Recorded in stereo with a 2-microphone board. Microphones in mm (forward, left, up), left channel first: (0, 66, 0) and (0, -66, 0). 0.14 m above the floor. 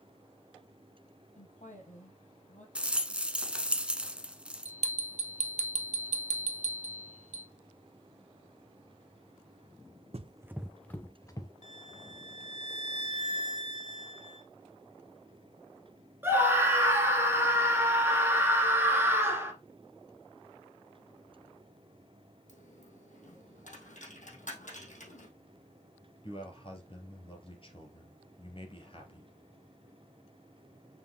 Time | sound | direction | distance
1.4 | a woman speaking | 75° left (ahead or behind) | 4 m
2.8 | a rattle | 10° right (ahead or behind) | 0.9 m
4.7 | a bell | 70° right (ahead or behind) | 1.3 m
10.1 | running footsteps | 55° right (ahead or behind) | 0.5 m
11.6 | a violin | 60° left (ahead or behind) | 1.1 m
16.2 | a scream | 15° right (ahead or behind) | 2 m
22.5 | a dropped coin | 75° left (ahead or behind) | 3 m
26.2 | a man speaking | 45° left (ahead or behind) | 3 m